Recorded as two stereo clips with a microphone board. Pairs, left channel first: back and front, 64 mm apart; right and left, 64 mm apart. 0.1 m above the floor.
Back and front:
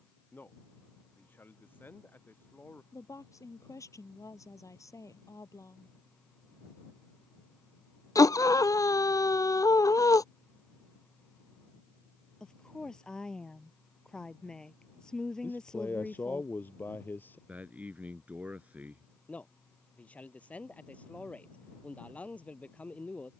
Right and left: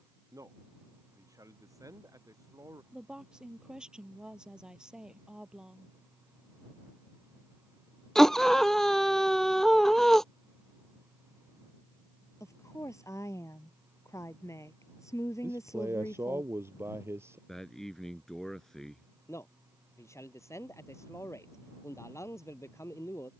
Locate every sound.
0.3 s a man speaking: 120° left
2.9 s a woman speaking: 170° left
8.2 s a scream: 170° right
12.4 s a woman speaking: 105° right
15.4 s a man speaking: 130° left
17.5 s a man speaking: 15° right
19.3 s a man speaking: 115° right